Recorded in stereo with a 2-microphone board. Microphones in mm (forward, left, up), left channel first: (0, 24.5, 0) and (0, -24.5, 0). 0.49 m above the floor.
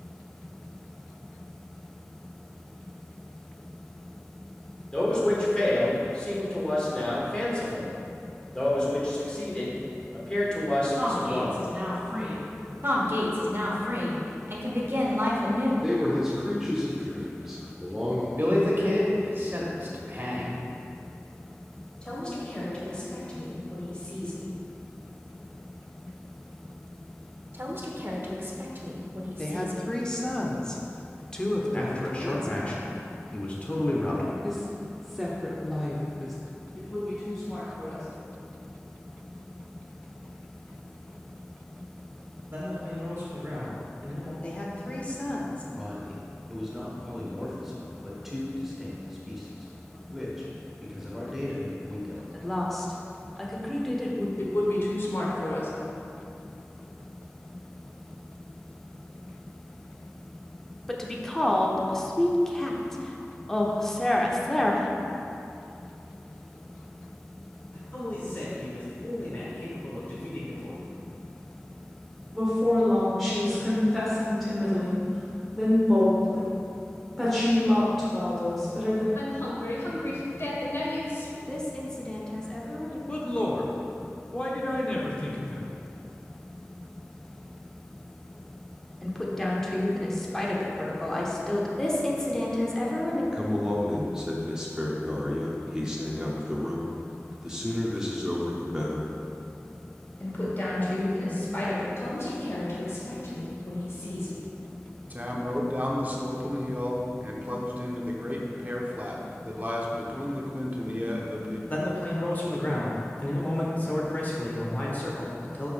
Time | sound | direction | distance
4.9 | a man speaking | 20° left (ahead or behind) | 1.4 m
11.0 | a woman speaking | 20° right (ahead or behind) | 2.0 m
12.8 | a woman speaking | 55° right (ahead or behind) | 1.3 m
15.8 | a man speaking | 10° right (ahead or behind) | 1.0 m
18.4 | a man speaking | 45° right (ahead or behind) | 1.5 m
22.0 | a woman speaking | 20° left (ahead or behind) | 2 m
27.5 | a woman speaking | 45° right (ahead or behind) | 1.0 m
29.4 | a woman speaking | 15° left (ahead or behind) | 0.9 m
31.7 | a man speaking | 25° left (ahead or behind) | 1.2 m
34.4 | a woman speaking | centre (ahead or behind) | 0.8 m
36.7 | a woman speaking | 15° left (ahead or behind) | 2.5 m
42.5 | a man speaking | 40° right (ahead or behind) | 1.7 m
44.4 | a woman speaking | 30° left (ahead or behind) | 1.1 m
45.7 | a man speaking | 5° right (ahead or behind) | 1.4 m
52.3 | a woman speaking | 5° left (ahead or behind) | 1.1 m
54.4 | a woman speaking | 55° left (ahead or behind) | 1.4 m
60.9 | a woman speaking | 10° left (ahead or behind) | 0.8 m
67.7 | a man speaking | 40° left (ahead or behind) | 1.2 m
72.3 | a woman speaking | 5° left (ahead or behind) | 1.3 m
79.2 | a woman speaking | 55° left (ahead or behind) | 1.7 m
81.5 | a woman speaking | 15° left (ahead or behind) | 0.9 m
83.1 | a man speaking | 25° left (ahead or behind) | 1.0 m
89.0 | a woman speaking | 10° left (ahead or behind) | 1.0 m
91.8 | a woman speaking | 10° left (ahead or behind) | 1.1 m
93.3 | a man speaking | 15° right (ahead or behind) | 0.7 m
100.2 | a woman speaking | 35° left (ahead or behind) | 1.9 m
102.0 | a woman speaking | 60° left (ahead or behind) | 2 m
105.1 | a man speaking | 35° right (ahead or behind) | 0.9 m
111.7 | a man speaking | 35° left (ahead or behind) | 1.2 m